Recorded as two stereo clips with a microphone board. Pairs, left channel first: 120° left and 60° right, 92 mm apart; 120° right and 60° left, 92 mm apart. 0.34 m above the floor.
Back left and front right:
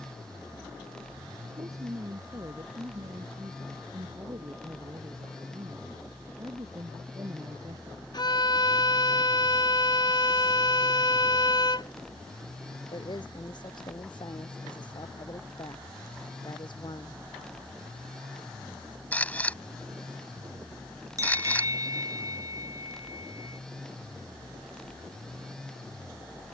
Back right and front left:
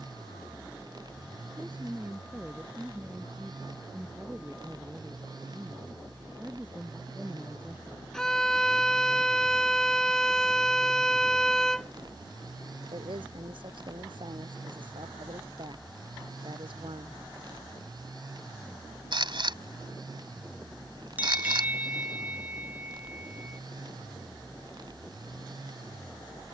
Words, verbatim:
Insomma, un freddo prima era utilizzato come cover di novelle e cartoni. Oggi compare nelle altre There is any such thing in science as a self-evident fact. That is one.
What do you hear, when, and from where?
1.6 s a woman speaking: 15° right
8.1 s a violin: 155° left
12.9 s a woman speaking: 85° left
19.1 s a camera shutter: 50° left
21.2 s a bell: 10° right